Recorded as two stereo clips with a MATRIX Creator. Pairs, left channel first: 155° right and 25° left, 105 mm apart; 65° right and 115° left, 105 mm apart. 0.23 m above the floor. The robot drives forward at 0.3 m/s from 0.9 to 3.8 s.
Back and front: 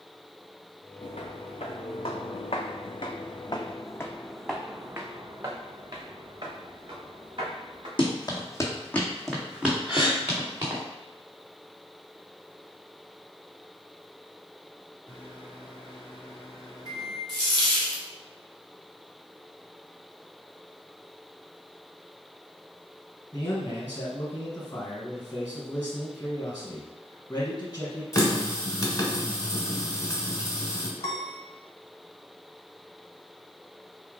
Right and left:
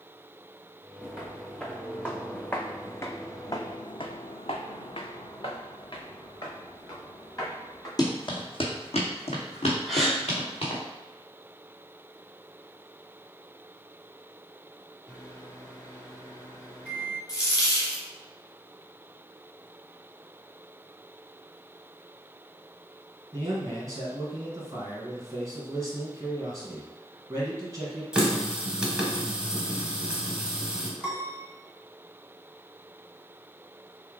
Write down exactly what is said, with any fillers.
The young man sat looking at the fire with a face of listening curiosity, ready to check it.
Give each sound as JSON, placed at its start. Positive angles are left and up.
{"t": 1.0, "sound": "footsteps", "azimuth_deg": -160, "distance_m": 0.9}
{"t": 8.0, "sound": "running footsteps", "azimuth_deg": -120, "distance_m": 1.0}
{"t": 9.9, "sound": "a gasp", "azimuth_deg": -160, "distance_m": 1.2}
{"t": 15.1, "sound": "a microwave", "azimuth_deg": -145, "distance_m": 1.6}
{"t": 17.3, "sound": "a dropped coin", "azimuth_deg": -20, "distance_m": 1.5}
{"t": 23.3, "sound": "a man speaking", "azimuth_deg": 165, "distance_m": 1.7}
{"t": 28.1, "sound": "a running tap", "azimuth_deg": -175, "distance_m": 0.9}
{"t": 31.0, "sound": "a piano", "azimuth_deg": -170, "distance_m": 0.7}